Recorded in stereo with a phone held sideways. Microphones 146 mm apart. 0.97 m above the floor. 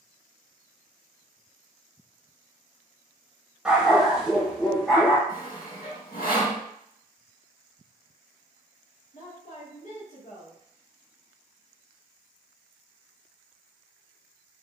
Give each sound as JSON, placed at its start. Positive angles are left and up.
{"t": 3.6, "sound": "a dog barking", "side_deg": -5, "distance_m": 0.9}
{"t": 5.3, "sound": "sawing", "side_deg": 80, "distance_m": 1.5}
{"t": 9.1, "sound": "a woman speaking", "side_deg": 50, "distance_m": 1.1}